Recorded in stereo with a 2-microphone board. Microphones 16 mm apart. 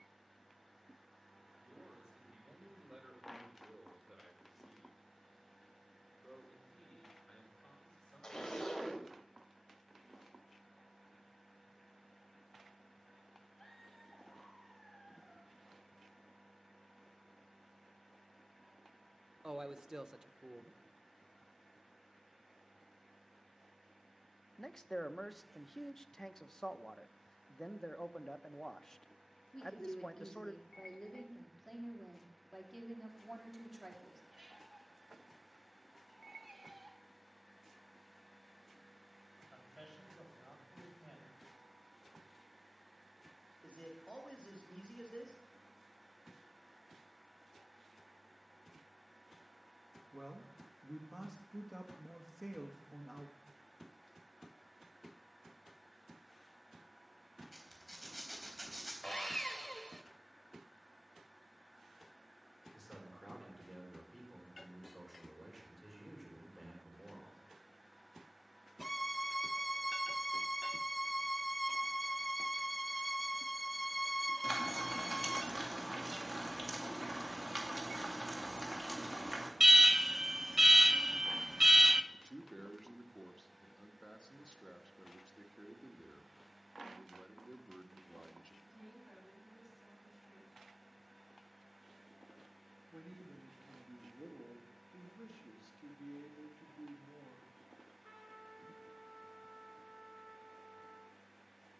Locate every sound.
1.6 s a man speaking: 50° right (ahead or behind), 4 m; by 9.2 s 55° left (ahead or behind), 4.5 m
8.2 s a zipper: 45° left (ahead or behind), 3.5 m
13.6 s laughter: 40° left (ahead or behind), 4 m
19.4 s a man speaking: 40° right (ahead or behind), 0.8 m
24.6 s a man speaking: 35° left (ahead or behind), 0.8 m
29.5 s a woman speaking: 50° left (ahead or behind), 3 m
34.3 s a squeak: 45° right (ahead or behind), 1.7 m
39.5 s a man speaking: 55° right (ahead or behind), 5 m
43.6 s a man speaking: 80° left, 2.0 m
50.1 s a man speaking: 15° right (ahead or behind), 1.4 m
57.5 s a zipper: 10° right (ahead or behind), 3.5 m
59.0 s sawing: 60° left (ahead or behind), 1.3 m
62.7 s a man speaking: 15° right (ahead or behind), 4 m
68.8 s a violin: 35° left (ahead or behind), 0.6 m
74.4 s frying: 45° right (ahead or behind), 2.5 m
79.6 s an alarm: 45° right (ahead or behind), 0.9 m
82.1 s a man speaking: 65° left (ahead or behind), 1.3 m
88.6 s a woman speaking: 15° right (ahead or behind), 6.5 m
92.9 s a man speaking: 30° left (ahead or behind), 1.8 m
98.0 s a trumpet: 75° right (ahead or behind), 3 m